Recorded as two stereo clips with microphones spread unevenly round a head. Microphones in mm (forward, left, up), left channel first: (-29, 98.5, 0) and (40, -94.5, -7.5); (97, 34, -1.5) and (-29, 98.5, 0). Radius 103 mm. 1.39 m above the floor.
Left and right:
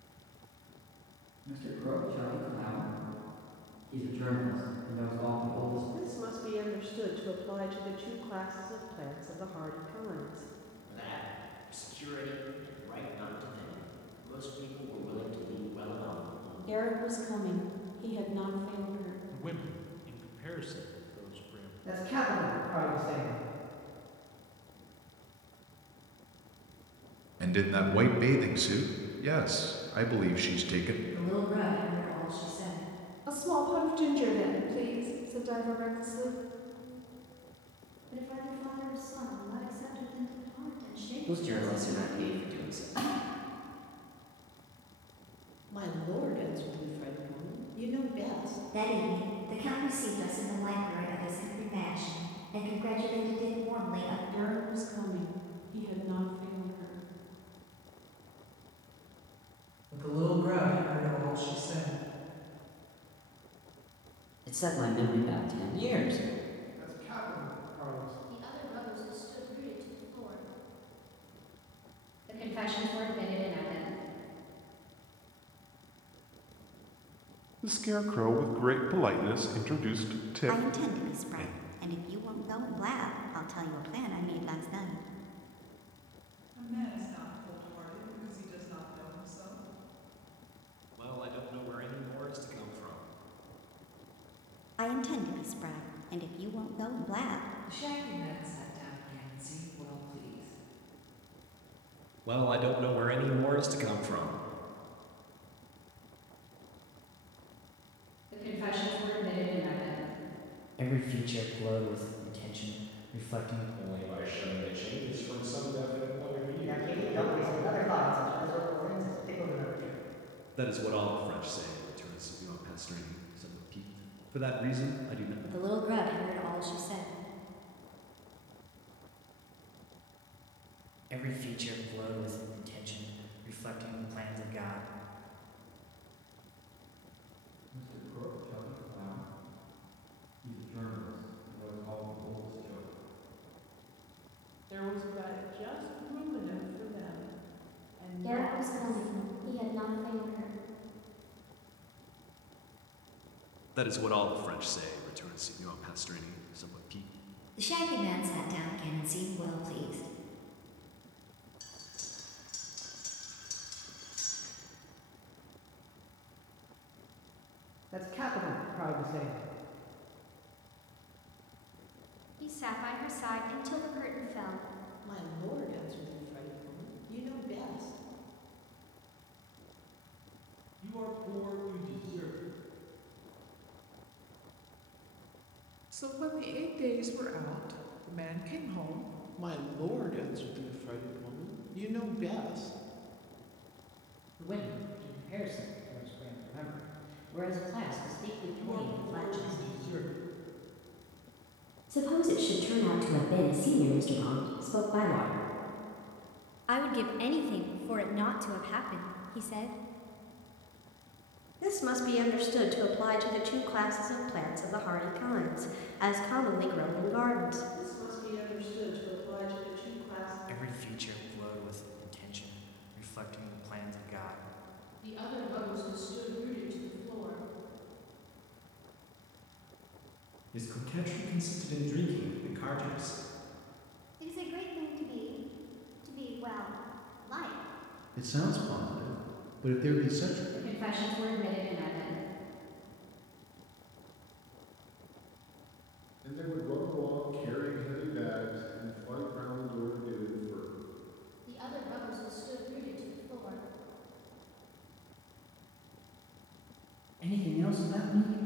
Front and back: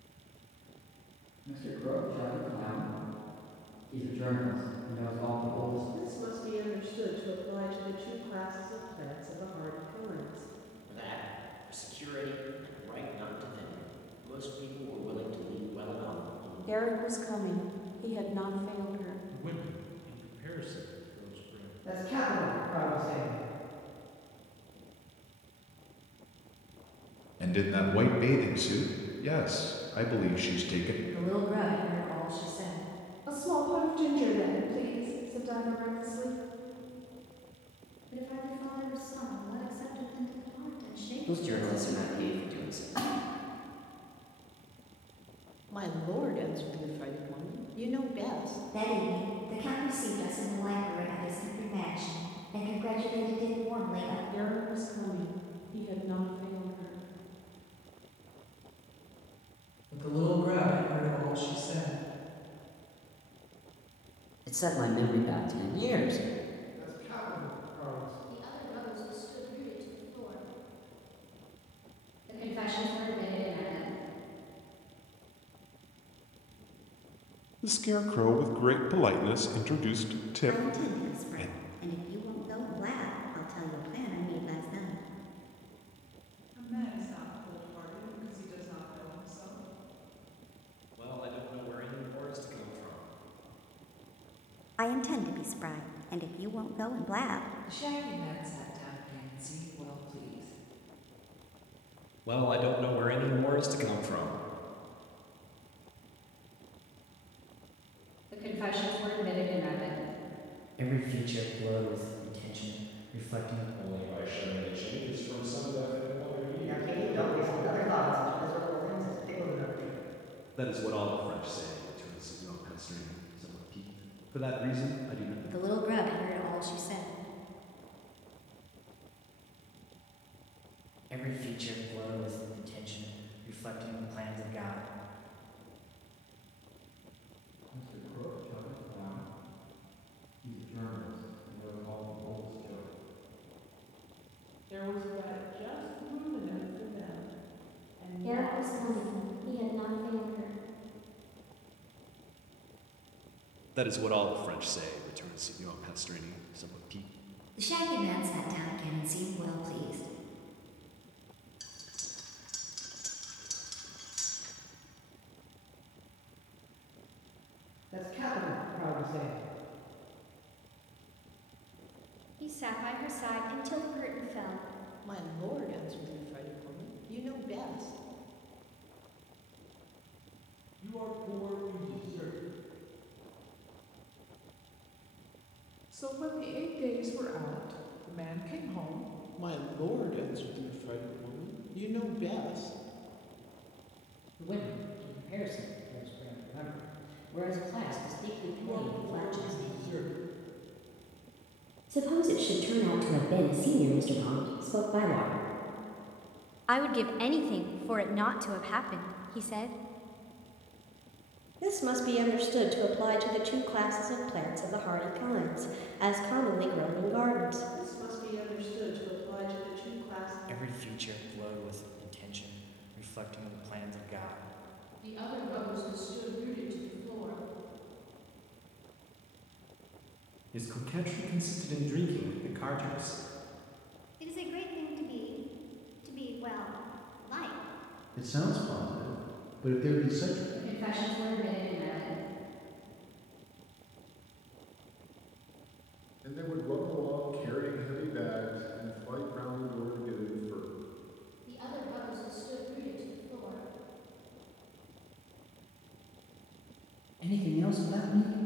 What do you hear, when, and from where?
1.4 s a man speaking: 115° right, 2.5 m; by 5.8 s 75° right, 4.5 m
5.9 s a woman speaking: 155° right, 0.6 m
10.9 s a man speaking: 105° left, 2.5 m
16.7 s a woman speaking: 45° left, 1.1 m
19.3 s a man speaking: 165° right, 0.9 m
21.9 s a man speaking: 125° right, 2 m
27.4 s a man speaking: 60° right, 0.5 m
31.0 s a woman speaking: 75° left, 1.5 m
33.3 s a woman speaking: 140° right, 1.1 m
38.1 s a woman speaking: 10° right, 2.5 m
41.3 s a man speaking: 25° right, 1.1 m
43.0 s a splash: 40° left, 2 m
45.7 s a woman speaking: 55° left, 1.1 m
48.7 s a woman speaking: 125° right, 0.8 m
54.3 s a woman speaking: 70° right, 1.4 m
59.9 s a woman speaking: straight ahead, 2.5 m
64.5 s a man speaking: 40° left, 1.2 m
66.8 s a man speaking: 50° right, 3 m
68.3 s a woman speaking: 35° right, 1.3 m
72.3 s a woman speaking: 155° right, 2.5 m
77.6 s a man speaking: 15° left, 0.5 m
80.5 s a woman speaking: 75° right, 0.6 m
86.5 s a woman speaking: 125° right, 2.5 m
91.0 s a man speaking: 55° right, 1.0 m
94.8 s a woman speaking: 50° left, 0.5 m
97.7 s a woman speaking: 35° left, 1.1 m
102.3 s a man speaking: 35° right, 0.6 m
108.3 s a woman speaking: 60° left, 2.5 m
110.8 s a man speaking: straight behind, 0.5 m
113.8 s a man speaking: 140° right, 1.7 m
116.6 s a man speaking: straight behind, 2.5 m
120.6 s a man speaking: 110° right, 0.5 m
125.4 s a woman speaking: 5° right, 0.9 m
131.1 s a man speaking: 120° right, 0.9 m
137.7 s a man speaking: 10° right, 2.5 m
144.7 s a woman speaking: 140° right, 1.2 m
148.2 s a woman speaking: 145° right, 1.4 m
153.8 s a man speaking: 120° left, 0.5 m
157.6 s a woman speaking: 165° left, 1.0 m
161.6 s cutlery clinking: 65° left, 1.2 m
167.9 s a man speaking: 150° right, 0.6 m
172.4 s a woman speaking: 115° left, 1.0 m
175.0 s a woman speaking: 70° left, 1.5 m
180.8 s a man speaking: 120° right, 1.7 m
185.9 s a woman speaking: 120° right, 0.6 m
189.4 s a woman speaking: 20° left, 1.0 m
194.4 s a man speaking: 20° left, 1.5 m
198.6 s a man speaking: 125° left, 1.6 m
201.9 s a woman speaking: 115° left, 0.7 m
206.7 s a woman speaking: 55° left, 0.6 m
211.6 s a woman speaking: 105° left, 0.6 m
217.7 s a woman speaking: 115° left, 2.5 m
220.5 s a man speaking: 110° left, 0.8 m
225.0 s a woman speaking: 150° left, 2.5 m
230.5 s a man speaking: 75° left, 1.2 m
234.2 s a woman speaking: straight ahead, 1.1 m
238.2 s a man speaking: 120° right, 0.8 m
240.5 s a woman speaking: 150° right, 1.3 m
246.2 s a man speaking: 45° left, 1.9 m
251.5 s a woman speaking: 145° right, 1.9 m
257.2 s a man speaking: 30° left, 1.4 m